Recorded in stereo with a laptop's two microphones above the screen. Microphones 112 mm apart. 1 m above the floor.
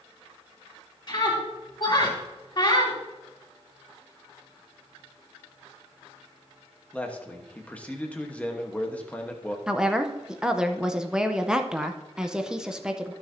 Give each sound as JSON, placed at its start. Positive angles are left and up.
{"t": 1.1, "sound": "a scream", "side_deg": 40, "distance_m": 3.5}
{"t": 6.9, "sound": "a man speaking", "side_deg": 10, "distance_m": 1.0}
{"t": 9.7, "sound": "a woman speaking", "side_deg": -10, "distance_m": 0.6}